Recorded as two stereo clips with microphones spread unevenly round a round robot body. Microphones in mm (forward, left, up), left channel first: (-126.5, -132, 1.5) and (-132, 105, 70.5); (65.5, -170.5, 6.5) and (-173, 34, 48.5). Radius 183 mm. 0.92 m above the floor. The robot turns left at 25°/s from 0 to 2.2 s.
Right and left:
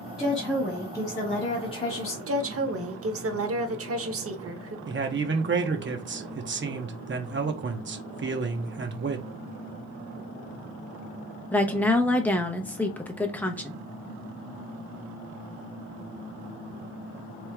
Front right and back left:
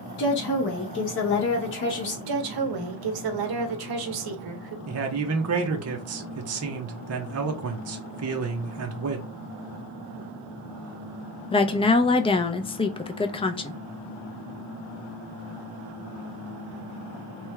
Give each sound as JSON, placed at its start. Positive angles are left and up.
{"t": 0.2, "sound": "a woman speaking", "azimuth_deg": -15, "distance_m": 1.0}
{"t": 2.3, "sound": "a woman speaking", "azimuth_deg": 125, "distance_m": 1.0}
{"t": 4.9, "sound": "a man speaking", "azimuth_deg": 130, "distance_m": 0.8}
{"t": 11.5, "sound": "a woman speaking", "azimuth_deg": -65, "distance_m": 0.5}